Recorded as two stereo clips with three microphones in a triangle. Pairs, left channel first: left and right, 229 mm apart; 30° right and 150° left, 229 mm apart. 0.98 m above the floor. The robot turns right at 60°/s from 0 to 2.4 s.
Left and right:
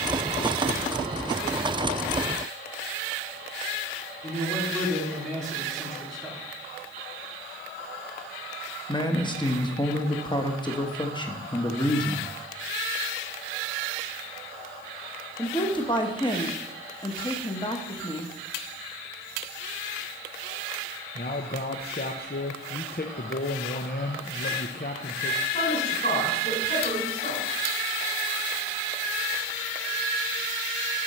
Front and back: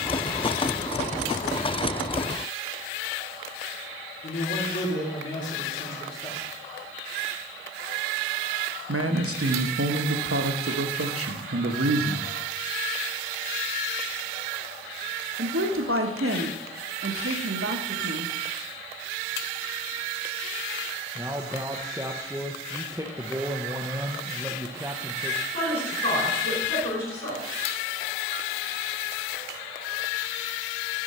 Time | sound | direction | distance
4.2 | a man speaking | straight ahead | 3.5 m
8.9 | a man speaking | 160° left | 0.8 m
15.4 | a woman speaking | 155° left | 0.8 m
21.1 | a man speaking | 80° left | 0.6 m
25.5 | a woman speaking | 135° left | 4 m